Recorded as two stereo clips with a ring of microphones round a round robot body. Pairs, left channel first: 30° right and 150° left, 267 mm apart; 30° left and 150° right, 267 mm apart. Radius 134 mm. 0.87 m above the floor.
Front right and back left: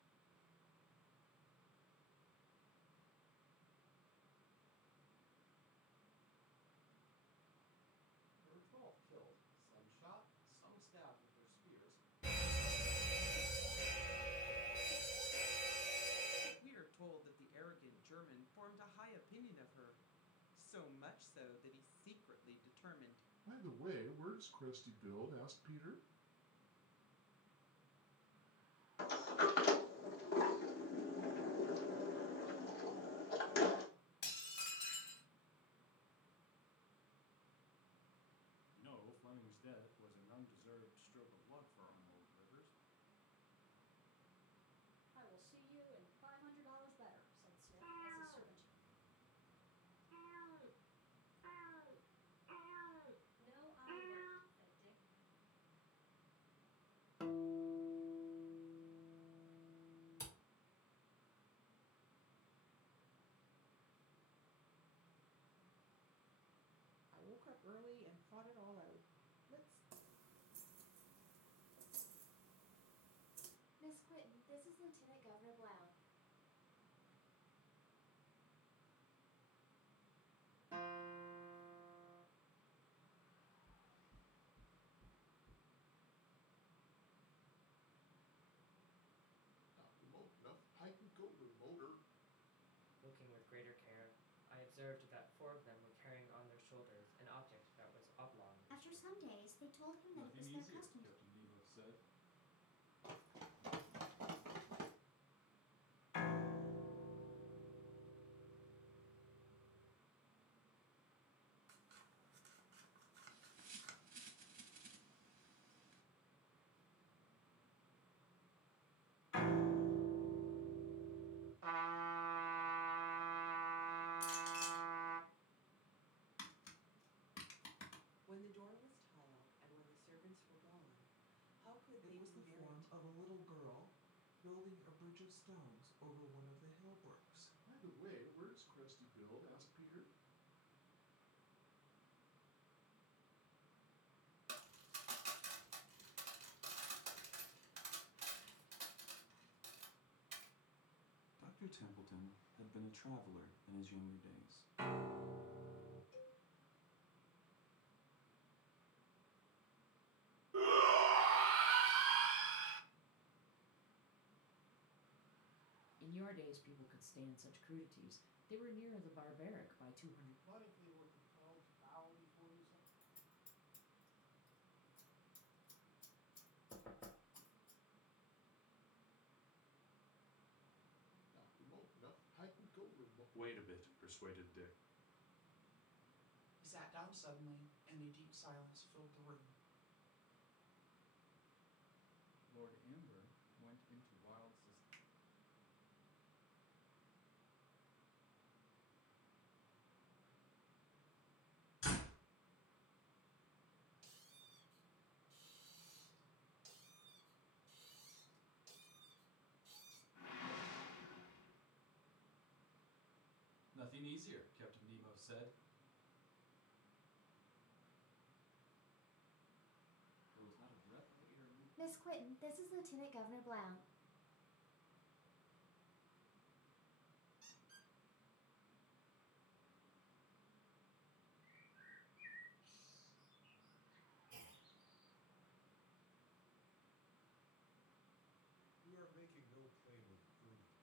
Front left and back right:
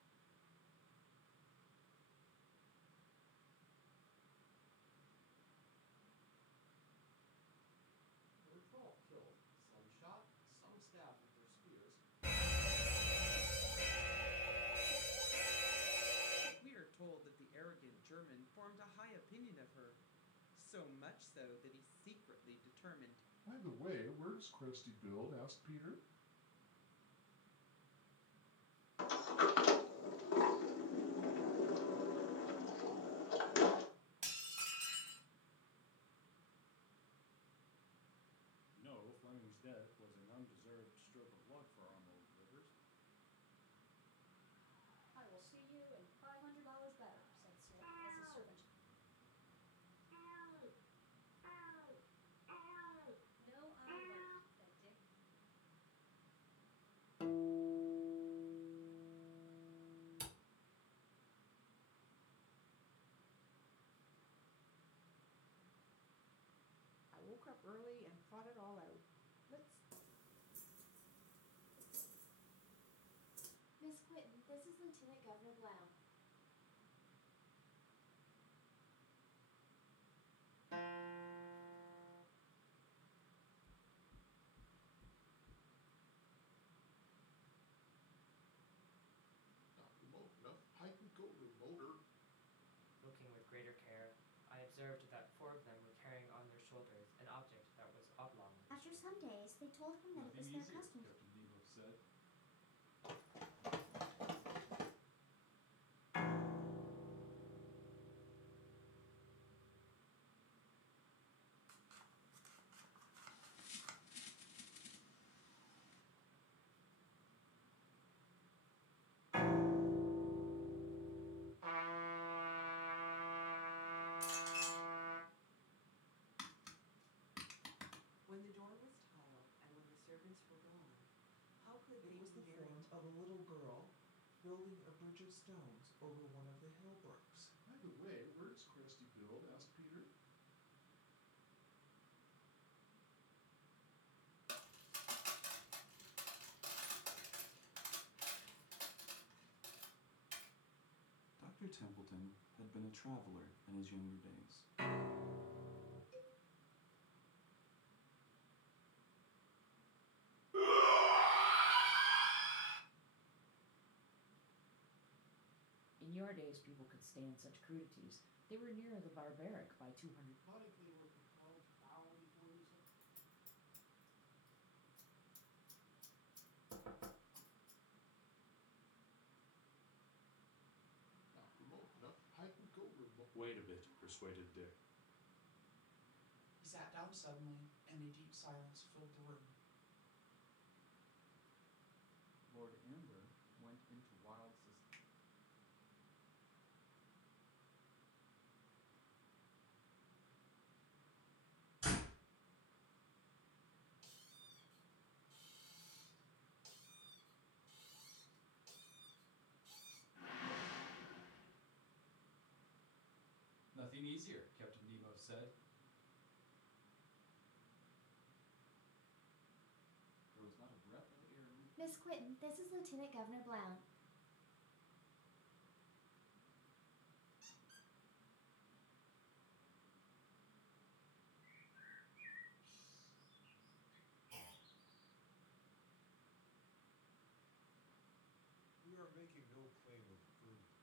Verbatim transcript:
Number twelve killed. Some shot, some stabbed with their spears. We are told that the arrogant German formed a high opinion of her, so much so that he secretly determined. By the way, where does Cresty build? Asked Peter. No, Fleming's death was an undeserved stroke of luck for Arnold Rivers. I will see you in five hundred dollars better, said Smith as a servant. No, I won't, said Dick. I woke up early and thought it all out. Let's... Miss Quinton, this is Lieutenant Governor Blount. Not remote enough. I can go remoter. Looking with greater care, I observed that four of them were carrying on their shoulders an object that was oblong. After some days, they told him that it was their custom. Captain Nemo said. When the door was tiled and when the servants were gone, how could they be buried? It was the form of a little girl building a bridge of stones over one of the hill brooks. By the way, where does Cresty build? Asked Peter. Doctor Templeton had been a traveler in his younger days. In your days, people could stand such crudities. They were near the barbaric by two hundred. But if they were compelled foul before this. Not remote enough. I can go remote. Wait a bit, persuaded Dick. He sat down suddenly, and a deep silence filled the room. Lord Amber went into wild suspense. Nothing easier, Captain Nemo said. There was not a breath of air. Miss Quinton, this is Lieutenant Governor Blount. We are making no claim of early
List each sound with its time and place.
8.4 s a man speaking: 170° right, 1.0 m
12.2 s a fire alarm: 70° right, 1.7 m
16.6 s a woman speaking: 15° right, 0.5 m
23.5 s a man speaking: 150° left, 0.7 m
29.0 s a sliding door: 5° left, 0.6 m
34.2 s dishes clattering: 85° right, 0.9 m
38.8 s a man speaking: 25° right, 0.5 m
45.1 s a woman speaking: 150° right, 0.7 m
47.7 s a cat meowing: 175° right, 1.6 m
53.4 s a woman speaking: 125° right, 1.4 m
57.2 s a guitar: 55° left, 0.5 m
60.2 s a camera shutter: 105° right, 0.9 m
67.1 s a woman speaking: 120° left, 0.5 m
69.9 s keys jangling: 160° left, 0.5 m
73.8 s a woman speaking: 40° left, 0.9 m
80.7 s a guitar: 125° right, 1.3 m
83.7 s knocking: 130° right, 1.8 m
89.8 s a man speaking: 5° left, 0.7 m
93.0 s a man speaking: 150° right, 0.9 m
98.7 s a woman speaking: 50° right, 0.8 m
100.1 s a man speaking: 110° right, 1.5 m
103.0 s running footsteps: 75° left, 0.9 m; by 104.9 s straight behind, 1.1 m
106.1 s a piano: 15° right, 0.6 m
111.7 s scissors: 160° right, 0.5 m
113.3 s a bird: 95° left, 0.6 m
119.3 s a piano: 75° right, 0.8 m
121.6 s a trumpet: 175° right, 0.9 m
124.2 s a clink: 70° right, 1.1 m
126.4 s tapping: 60° right, 0.9 m
128.3 s a woman speaking: 120° right, 1.3 m
132.0 s a woman speaking: 170° left, 0.8 m
137.7 s a man speaking: straight behind, 1.6 m
144.5 s a dropped coin: 175° right, 0.8 m
151.4 s a man speaking: 5° right, 0.9 m
154.8 s a piano: 135° right, 0.7 m
156.1 s a cowbell: 25° right, 1.1 m
160.5 s a shout: 175° left, 0.6 m
166.0 s a man speaking: 50° right, 0.5 m
170.4 s a man speaking: 155° right, 1.2 m
172.9 s scissors: 80° right, 1.3 m
176.7 s knocking: 115° right, 0.7 m
181.3 s a man speaking: 15° left, 0.6 m
183.3 s a man speaking: 15° right, 0.7 m
186.6 s a woman speaking: 125° right, 1.7 m
192.5 s a man speaking: 75° right, 0.6 m
194.9 s a finger snap: 170° right, 1.1 m
201.8 s a door slam: 80° right, 1.1 m
204.0 s a squeak: 160° right, 1.4 m
210.2 s a whoosh: 10° right, 0.6 m
213.7 s a man speaking: 165° right, 1.6 m
220.3 s a man speaking: 40° right, 1.5 m
221.8 s a woman speaking: 100° right, 0.6 m
227.4 s a squeak: 155° right, 1.7 m
231.4 s a bird: 125° right, 1.7 m
234.3 s a clunk: 150° right, 0.9 m
238.8 s a man speaking: 20° left, 0.8 m